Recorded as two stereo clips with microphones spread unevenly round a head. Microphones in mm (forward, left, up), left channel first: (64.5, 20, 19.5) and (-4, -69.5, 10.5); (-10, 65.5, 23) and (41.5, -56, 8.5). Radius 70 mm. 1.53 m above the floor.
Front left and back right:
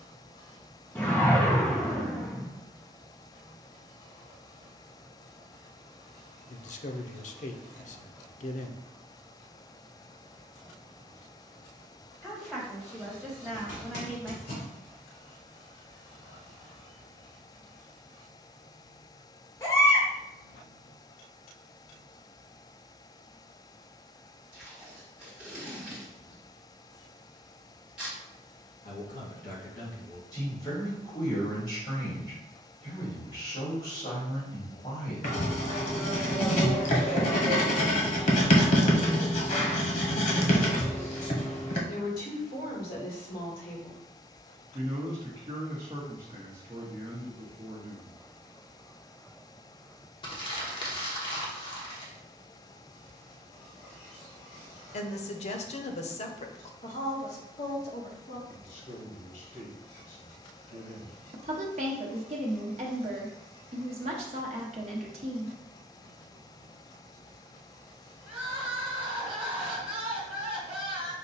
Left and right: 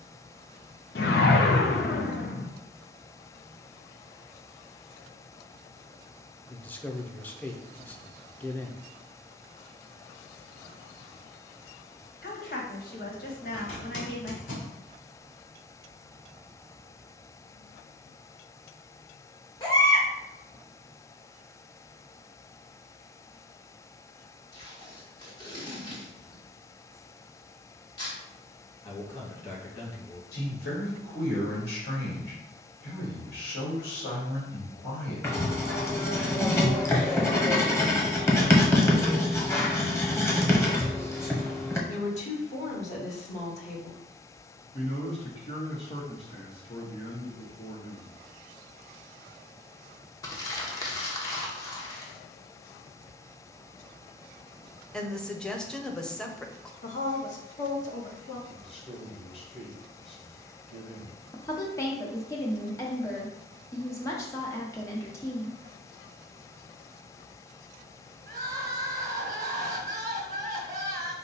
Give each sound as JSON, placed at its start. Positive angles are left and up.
{"t": 0.9, "sound": "a whoosh", "azimuth_deg": 130, "distance_m": 0.6}
{"t": 6.5, "sound": "a man speaking", "azimuth_deg": 35, "distance_m": 0.6}
{"t": 12.2, "sound": "a woman speaking", "azimuth_deg": 145, "distance_m": 1.2}
{"t": 13.5, "sound": "a zipper", "azimuth_deg": 90, "distance_m": 2.5}
{"t": 19.6, "sound": "a baby crying", "azimuth_deg": 90, "distance_m": 1.3}
{"t": 24.5, "sound": "tape being pulled", "azimuth_deg": 145, "distance_m": 1.3}
{"t": 28.8, "sound": "a man speaking", "azimuth_deg": 60, "distance_m": 2.0}
{"t": 30.3, "sound": "a man speaking", "azimuth_deg": 100, "distance_m": 1.8}
{"t": 35.2, "sound": "writing", "azimuth_deg": 40, "distance_m": 1.1}
{"t": 41.9, "sound": "a woman speaking", "azimuth_deg": 75, "distance_m": 1.7}
{"t": 44.7, "sound": "a man speaking", "azimuth_deg": 170, "distance_m": 0.9}
{"t": 50.2, "sound": "crumpling", "azimuth_deg": 65, "distance_m": 0.9}
{"t": 54.9, "sound": "a woman speaking", "azimuth_deg": 25, "distance_m": 0.7}
{"t": 56.8, "sound": "a woman speaking", "azimuth_deg": 90, "distance_m": 1.2}
{"t": 58.5, "sound": "a man speaking", "azimuth_deg": 65, "distance_m": 1.5}
{"t": 61.3, "sound": "a woman speaking", "azimuth_deg": -175, "distance_m": 0.9}
{"t": 68.3, "sound": "crying", "azimuth_deg": -130, "distance_m": 1.6}